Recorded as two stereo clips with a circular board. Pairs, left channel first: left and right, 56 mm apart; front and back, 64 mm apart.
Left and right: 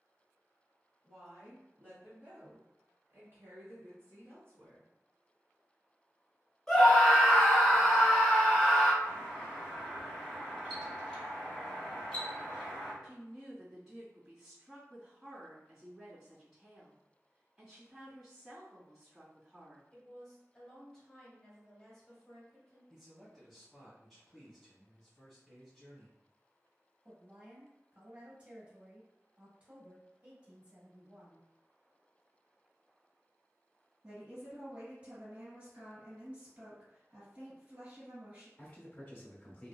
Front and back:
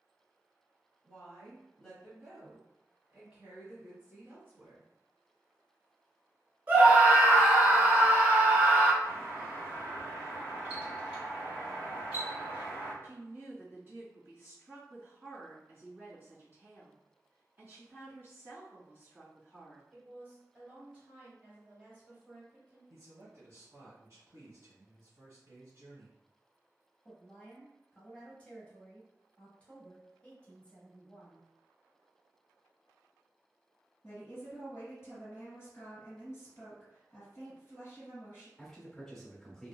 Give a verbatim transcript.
Why let them go and carry the good seed elsewhere? She knew that the Duke would be struck with horror as he read of such a tale, and she found herself almost struck with horror. It was a long time, nevertheless, before I could... He selected a spot which pleased him in his first day's journey. Fort Lyon, Colorado Territory, October eighteen seventy-one. Lady Isabel waited till the man was gone and then spoke, a faint flush of emotion. After the purchase of a complete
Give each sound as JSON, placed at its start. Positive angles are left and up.
{"t": 1.0, "sound": "a woman speaking", "azimuth_deg": -40, "distance_m": 1.2}
{"t": 6.7, "sound": "a scream", "azimuth_deg": 165, "distance_m": 0.9}
{"t": 9.0, "sound": "a doorbell", "azimuth_deg": -165, "distance_m": 1.5}
{"t": 13.0, "sound": "a woman speaking", "azimuth_deg": -165, "distance_m": 1.9}
{"t": 19.9, "sound": "a woman speaking", "azimuth_deg": 170, "distance_m": 1.2}
{"t": 22.9, "sound": "a man speaking", "azimuth_deg": 175, "distance_m": 1.3}
{"t": 27.1, "sound": "a woman speaking", "azimuth_deg": -50, "distance_m": 1.0}
{"t": 34.0, "sound": "a woman speaking", "azimuth_deg": -30, "distance_m": 1.8}
{"t": 38.6, "sound": "a man speaking", "azimuth_deg": 75, "distance_m": 0.9}